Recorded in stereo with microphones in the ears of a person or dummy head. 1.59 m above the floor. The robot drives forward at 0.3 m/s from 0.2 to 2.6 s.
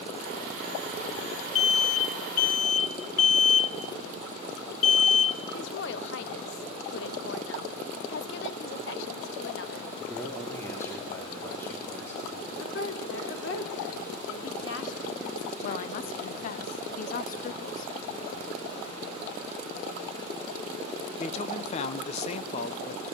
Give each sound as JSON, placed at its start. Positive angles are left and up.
{"t": 1.6, "sound": "an alarm", "side_deg": 35, "distance_m": 1.0}
{"t": 5.5, "sound": "a woman speaking", "side_deg": 75, "distance_m": 0.9}
{"t": 10.0, "sound": "a man speaking", "side_deg": 20, "distance_m": 3.5}
{"t": 12.6, "sound": "a woman speaking", "side_deg": 85, "distance_m": 4.0}
{"t": 15.6, "sound": "a woman speaking", "side_deg": 50, "distance_m": 0.7}
{"t": 21.2, "sound": "a man speaking", "side_deg": 45, "distance_m": 1.4}